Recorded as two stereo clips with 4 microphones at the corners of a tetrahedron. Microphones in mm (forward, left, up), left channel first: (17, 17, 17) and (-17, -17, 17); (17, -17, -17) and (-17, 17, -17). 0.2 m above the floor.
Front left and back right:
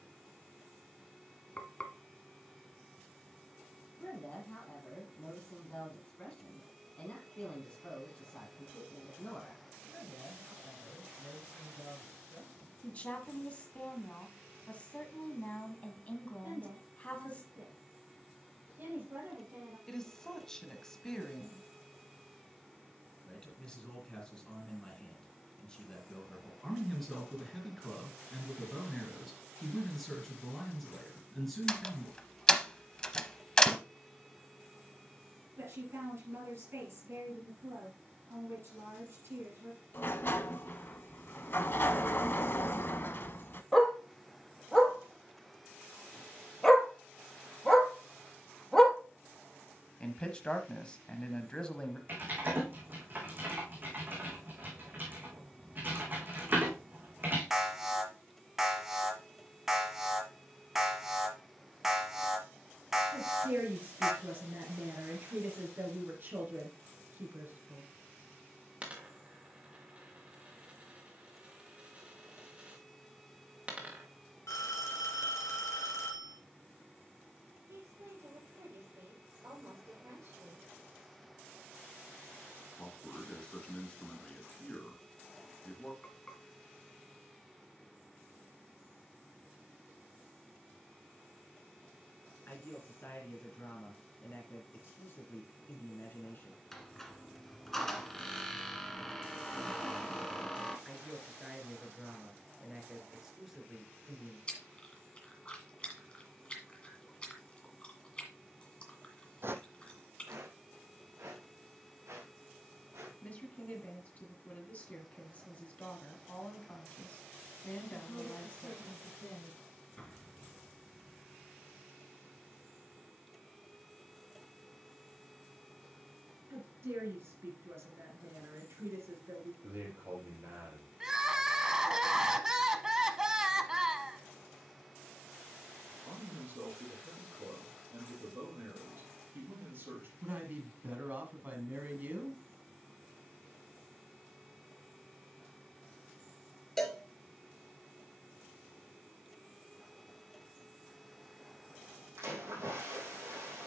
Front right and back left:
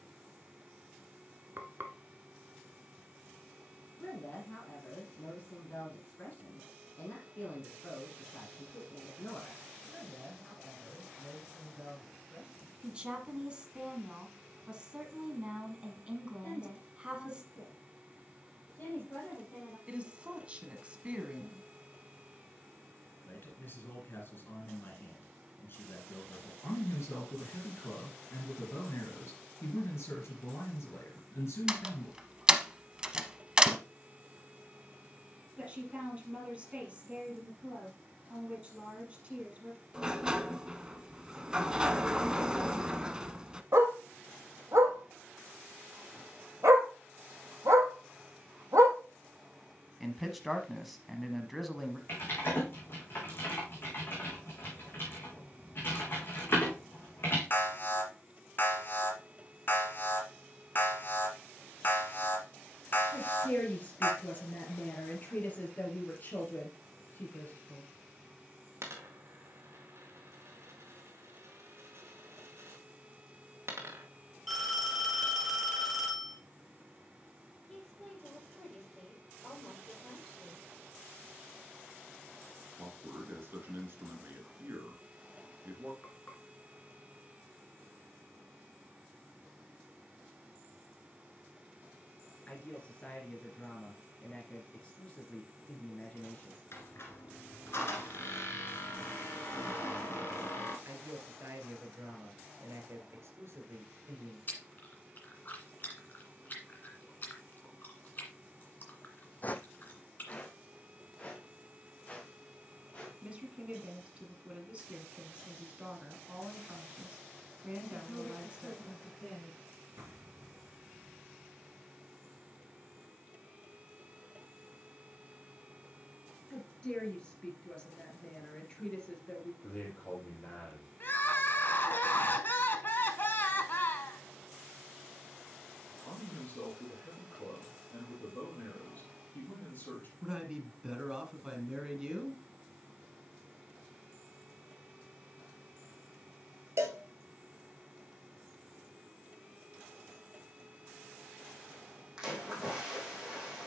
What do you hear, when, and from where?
1.6 s frying: 105° left, 1.0 m
4.0 s a woman speaking: 10° right, 1.6 m
9.8 s a woman speaking: 150° right, 5.5 m
12.8 s a woman speaking: 85° left, 1.6 m
16.4 s a woman speaking: 100° right, 4.5 m
19.9 s a woman speaking: 115° left, 1.3 m
23.2 s a man speaking: 25° right, 2.5 m
26.6 s a man speaking: 40° right, 3.5 m
31.7 s a door slam: 95° left, 0.7 m
35.6 s a woman speaking: 160° right, 4.5 m
39.9 s a sliding door: 70° left, 0.5 m
43.7 s a dog barking: 130° left, 2 m
50.0 s a man speaking: 50° left, 1.0 m
52.1 s typing on a keyboard: 90° right, 3.5 m
57.5 s an alarm: 55° right, 1.5 m
63.1 s a woman speaking: 95° right, 3.5 m
68.8 s a dropped coin: 165° left, 2 m
74.5 s a phone ringing: 45° left, 2.5 m
77.7 s a woman speaking: 125° right, 5 m
82.8 s a man speaking: 115° left, 2.5 m
86.0 s frying: 5° right, 2.5 m
92.5 s a man speaking: 15° left, 2.5 m
96.7 s a squeak: 35° right, 1.7 m
100.8 s a man speaking: 145° left, 2.5 m
104.5 s chewing: 15° right, 1.9 m
109.4 s footsteps: 100° right, 0.5 m; by 113.1 s 110° right, 2.5 m
113.2 s a woman speaking: 85° left, 2 m
117.9 s a woman speaking: 20° left, 1.5 m
120.0 s an explosion: 110° left, 3 m
126.5 s a woman speaking: 115° right, 2.5 m
129.6 s a man speaking: 115° right, 5 m
131.0 s crying: 60° right, 0.8 m
136.0 s a man speaking: 95° right, 4.5 m
140.2 s a man speaking: 160° right, 1.4 m
146.8 s a cowbell: 130° left, 1.1 m
152.2 s a splash: 150° right, 3.5 m